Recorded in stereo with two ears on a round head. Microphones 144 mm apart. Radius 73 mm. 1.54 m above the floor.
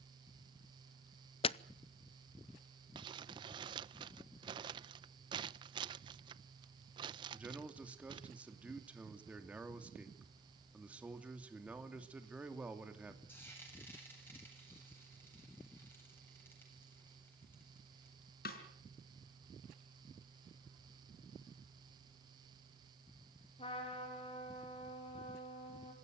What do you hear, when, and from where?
1.4 s a camera shutter: 35° left (ahead or behind), 0.6 m
3.0 s crumpling: 30° right (ahead or behind), 0.6 m
7.3 s a man speaking: 10° right (ahead or behind), 2.5 m
13.3 s frying: 15° left (ahead or behind), 9 m
18.4 s a snare drum: 60° left (ahead or behind), 4.5 m
23.6 s a trumpet: 35° left (ahead or behind), 5.5 m